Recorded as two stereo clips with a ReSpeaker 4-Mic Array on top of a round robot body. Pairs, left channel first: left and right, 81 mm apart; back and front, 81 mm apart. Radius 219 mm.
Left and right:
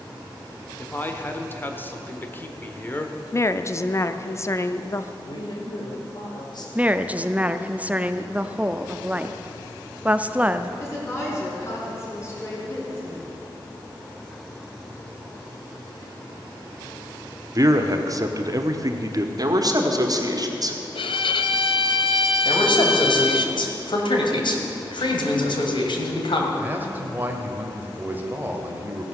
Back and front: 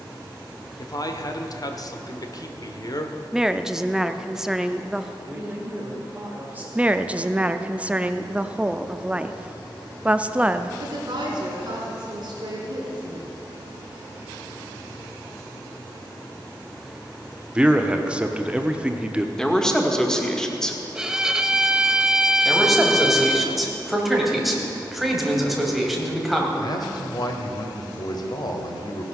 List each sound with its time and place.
0.8 s a man speaking: 150° left, 1.6 m
3.3 s a woman speaking: 80° left, 0.9 m
5.2 s a woman speaking: 70° left, 2.5 m
6.8 s a woman speaking: 50° right, 0.9 m
10.8 s a woman speaking: 35° left, 4.5 m
17.6 s a man speaking: 75° right, 1.3 m
19.4 s a man speaking: 100° right, 1.9 m
20.9 s a violin: 80° left, 0.6 m
22.4 s a man speaking: 90° left, 2.5 m
26.6 s a man speaking: 155° right, 2.0 m